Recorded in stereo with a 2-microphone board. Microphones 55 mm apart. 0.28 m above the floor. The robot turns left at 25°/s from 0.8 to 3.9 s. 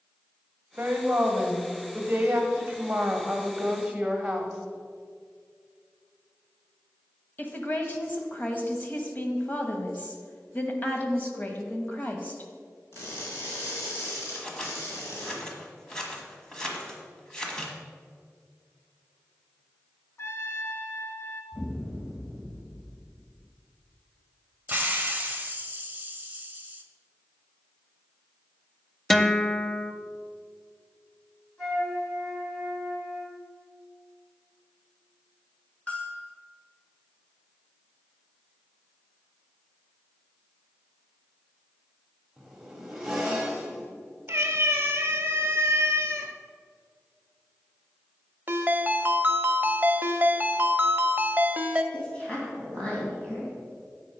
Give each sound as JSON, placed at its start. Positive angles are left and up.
{"t": 0.8, "sound": "a woman speaking", "side_deg": -25, "distance_m": 1.3}
{"t": 7.4, "sound": "a woman speaking", "side_deg": 35, "distance_m": 1.2}
{"t": 12.9, "sound": "crushing", "side_deg": 55, "distance_m": 2.5}
{"t": 14.3, "sound": "scissors", "side_deg": 15, "distance_m": 1.4}
{"t": 20.2, "sound": "a trumpet", "side_deg": 50, "distance_m": 0.7}
{"t": 21.5, "sound": "an explosion", "side_deg": 35, "distance_m": 1.8}
{"t": 24.7, "sound": "a hiss", "side_deg": -30, "distance_m": 0.7}
{"t": 29.1, "sound": "a guitar", "side_deg": 5, "distance_m": 0.5}
{"t": 31.6, "sound": "a flute", "side_deg": 0, "distance_m": 3.0}
{"t": 35.9, "sound": "a bell", "side_deg": 25, "distance_m": 2.0}
{"t": 42.4, "sound": "a zipper", "side_deg": -10, "distance_m": 1.8}
{"t": 44.3, "sound": "a cat meowing", "side_deg": -50, "distance_m": 1.0}
{"t": 48.5, "sound": "a ringtone", "side_deg": -30, "distance_m": 0.7}
{"t": 51.9, "sound": "a woman speaking", "side_deg": 20, "distance_m": 2.5}